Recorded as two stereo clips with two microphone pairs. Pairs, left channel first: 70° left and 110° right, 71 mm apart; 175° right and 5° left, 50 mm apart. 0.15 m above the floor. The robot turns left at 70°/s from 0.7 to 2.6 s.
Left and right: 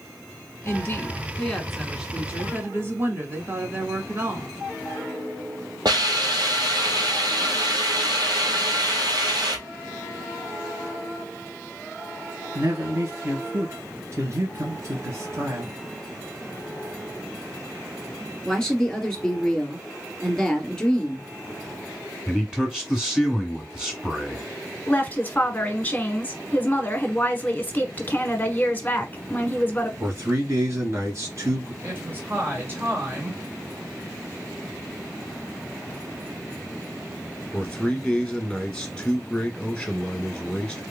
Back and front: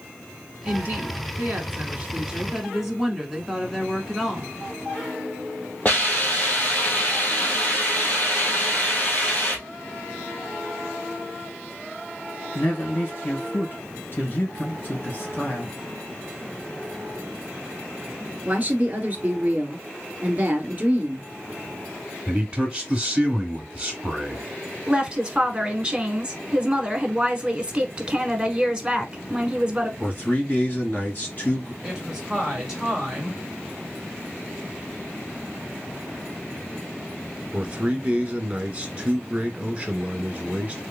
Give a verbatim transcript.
Indeed, they had so much feature that it is a wonder they thought of their work at all. Never lift your foot till you come to the stile. Why should the others be real, and that a dream? And he touched the ceiling with the spray. Left his father in chains. His mother had wisely escaped to Canada years back, when he was but a... For three days and nights, two... It was high time. For three days and nights, two great ocean liners raced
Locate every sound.
0.6 s a woman speaking: 55° left, 1.3 m; by 4.5 s 80° right, 1.3 m
5.8 s a hiss: 125° right, 1.5 m
12.6 s a man speaking: 150° right, 2.5 m
18.4 s a woman speaking: 15° right, 1.7 m
22.3 s a man speaking: 40° right, 1.7 m
24.9 s a woman speaking: 45° left, 1.1 m
30.0 s a man speaking: 140° right, 2.5 m
31.8 s a woman speaking: 70° right, 1.9 m
37.5 s a man speaking: 10° left, 1.4 m